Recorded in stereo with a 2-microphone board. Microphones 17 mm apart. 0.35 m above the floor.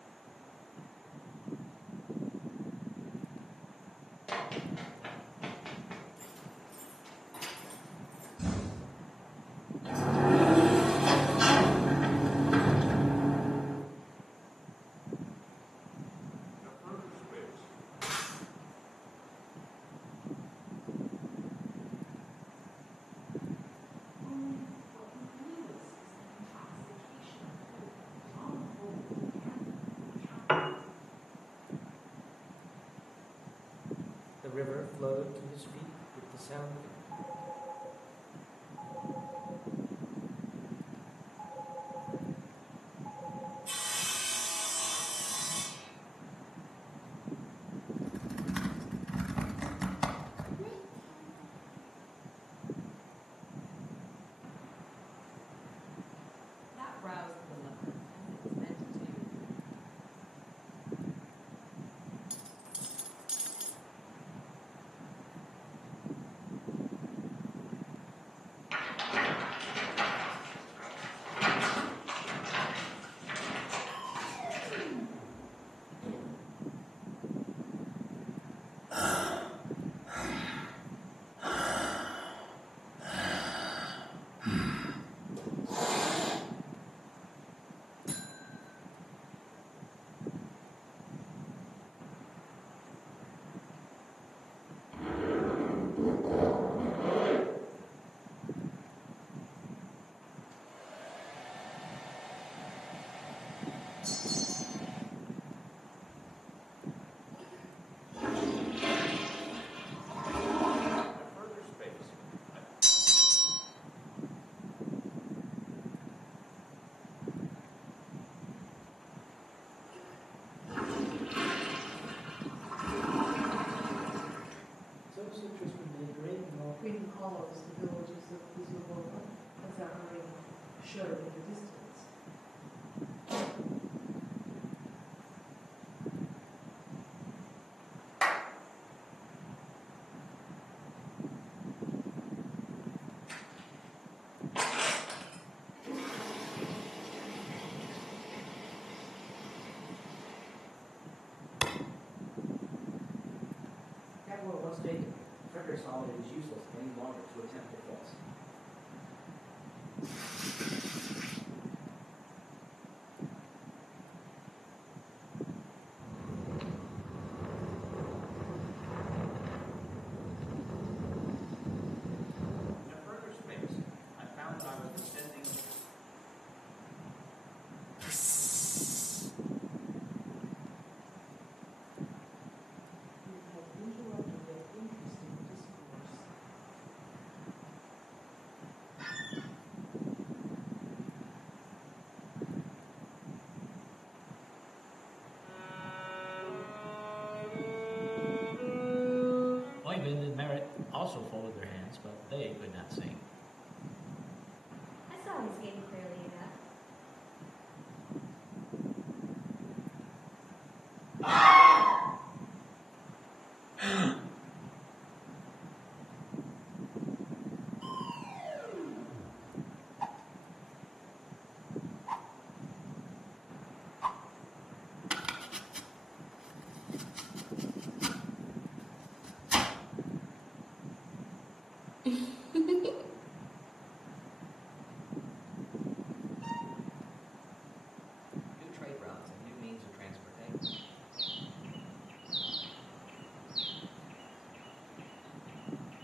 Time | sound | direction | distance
4.3 | running footsteps | 30° left (ahead or behind) | 5 m
6.2 | keys jangling | 5° left (ahead or behind) | 5.5 m
8.4 | an explosion | 30° right (ahead or behind) | 2 m
9.8 | a sliding door | 50° right (ahead or behind) | 1.2 m
16.6 | a man speaking | centre (ahead or behind) | 2.5 m
18.0 | breaking glass | 10° left (ahead or behind) | 4 m
24.2 | a woman speaking | 55° right (ahead or behind) | 3 m
30.5 | a piano | 20° left (ahead or behind) | 1.0 m
34.4 | a man speaking | centre (ahead or behind) | 0.9 m
37.1 | a phone ringing | 65° right (ahead or behind) | 2.5 m
43.7 | sawing | centre (ahead or behind) | 2.5 m
48.0 | typing on a keyboard | 25° left (ahead or behind) | 1.3 m
50.6 | a child speaking | 75° left (ahead or behind) | 1.7 m
56.7 | a woman speaking | 5° left (ahead or behind) | 2.5 m
62.3 | a dropped coin | 70° right (ahead or behind) | 0.6 m
68.7 | a rattle | centre (ahead or behind) | 5 m
73.9 | crushing | 35° right (ahead or behind) | 1.9 m
78.9 | a gasp | 45° right (ahead or behind) | 1.2 m
85.4 | a hiss | 45° left (ahead or behind) | 4 m
88.1 | a buzzer | 10° left (ahead or behind) | 6 m
94.9 | a zipper | 80° left | 3.5 m
100.5 | a hair dryer | 60° right (ahead or behind) | 3 m
104.0 | a bell | 55° left (ahead or behind) | 5 m
106.1 | a toilet flushing | 55° right (ahead or behind) | 2 m
111.1 | a man speaking | 25° left (ahead or behind) | 1.7 m
112.8 | a bell | 55° right (ahead or behind) | 0.9 m
118.6 | a toilet flushing | 70° right (ahead or behind) | 1.5 m
125.1 | a man speaking | 50° right (ahead or behind) | 5 m
126.8 | a woman speaking | 25° right (ahead or behind) | 6 m
133.3 | a pop | 30° right (ahead or behind) | 1.9 m
138.2 | a clap | 45° left (ahead or behind) | 1.2 m
143.3 | crushing | 5° right (ahead or behind) | 5 m
145.8 | a toilet flushing | 15° right (ahead or behind) | 5.5 m
151.6 | a clap | 5° left (ahead or behind) | 1.0 m
154.3 | a man speaking | 5° left (ahead or behind) | 4.5 m
160.0 | crumpling | centre (ahead or behind) | 4.5 m
166.0 | snoring | 20° left (ahead or behind) | 1.5 m
172.8 | a man speaking | 55° right (ahead or behind) | 2.5 m
174.6 | a dropped coin | 80° left | 3.5 m
178.0 | a hiss | 10° right (ahead or behind) | 0.6 m
183.2 | a woman speaking | 30° left (ahead or behind) | 6 m
189.0 | a squeak | 45° right (ahead or behind) | 5.5 m
195.4 | a violin | 30° left (ahead or behind) | 5.5 m
199.8 | a man speaking | 25° right (ahead or behind) | 1.1 m
205.1 | a woman speaking | 5° right (ahead or behind) | 1.5 m
211.2 | a scream | centre (ahead or behind) | 1.9 m
213.8 | a gasp | 55° left (ahead or behind) | 0.6 m
217.8 | crushing | 70° right (ahead or behind) | 3 m
220.0 | a whoosh | 40° left (ahead or behind) | 0.6 m
225.1 | chopping | 85° right | 0.6 m
232.1 | a giggle | 20° right (ahead or behind) | 0.9 m
236.4 | a violin | 75° left (ahead or behind) | 3 m
238.6 | a man speaking | 40° right (ahead or behind) | 1.4 m
240.6 | a bird | 55° right (ahead or behind) | 0.5 m